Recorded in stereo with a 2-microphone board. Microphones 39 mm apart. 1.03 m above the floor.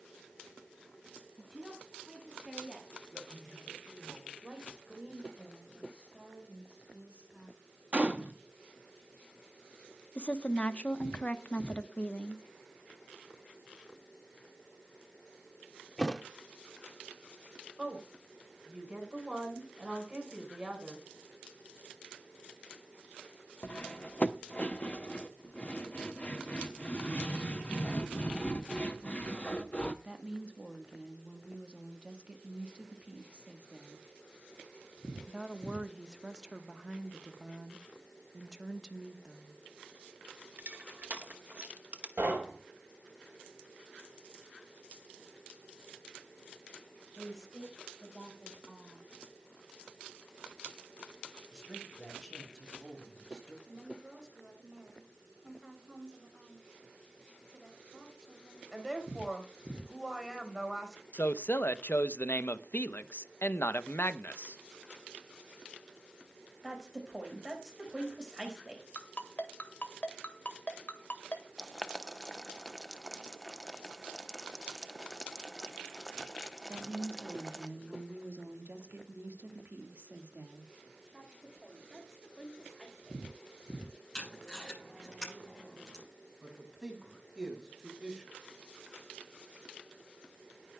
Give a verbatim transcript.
Do you not take this chair yet? Light green color. This is the natural and correct method of breathing. Oh, you get the one, and I'll give you the other. That means war again, when we was only just getting used to the peace, said Dad. Without a word, he thrust her behind the divan and turned to meet them. They speak the baffled eye. The strength of that chant took hold of the strip. And then the girls grew up married and have homes of their own. And therefore, who I am, thou ask. So Scylla chose the name of Felix and not of Magnus. That's the point. That's the point precisely. That means war again, when we was only just getting used to the peace, said Dad. That's the point. That's the point precisely. But the paper is to issue.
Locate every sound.
1.4 s a woman speaking: 20° right (ahead or behind), 9 m
3.1 s a man speaking: 20° right (ahead or behind), 9 m
4.4 s a woman speaking: 30° right (ahead or behind), 5 m
7.9 s a gunshot: 40° right (ahead or behind), 1.4 m
10.2 s a woman speaking: 35° left (ahead or behind), 0.9 m
16.0 s a thud: 20° left (ahead or behind), 0.6 m
17.8 s a woman speaking: 25° right (ahead or behind), 5.5 m
23.6 s cutlery clinking: 35° left (ahead or behind), 0.7 m
30.0 s a woman speaking: 25° right (ahead or behind), 1.3 m
35.3 s a woman speaking: 20° right (ahead or behind), 1.1 m
40.6 s crushing: 45° right (ahead or behind), 0.9 m
42.2 s knocking: 65° right (ahead or behind), 4 m
47.1 s a woman speaking: 15° right (ahead or behind), 4.5 m
51.5 s a man speaking: 10° left (ahead or behind), 7.5 m
53.6 s a woman speaking: 20° right (ahead or behind), 6.5 m
58.7 s a woman speaking: 5° right (ahead or behind), 4.5 m
61.1 s a man speaking: 65° left (ahead or behind), 0.7 m
66.6 s a woman speaking: 15° right (ahead or behind), 5 m
69.0 s a ringtone: 45° left (ahead or behind), 1.6 m
71.6 s boiling: 10° left (ahead or behind), 0.7 m
76.7 s a woman speaking: 80° right, 1.7 m
81.1 s a woman speaking: centre (ahead or behind), 2.5 m
84.1 s tape being pulled: 20° left (ahead or behind), 8.5 m
86.4 s a man speaking: 15° right (ahead or behind), 6.5 m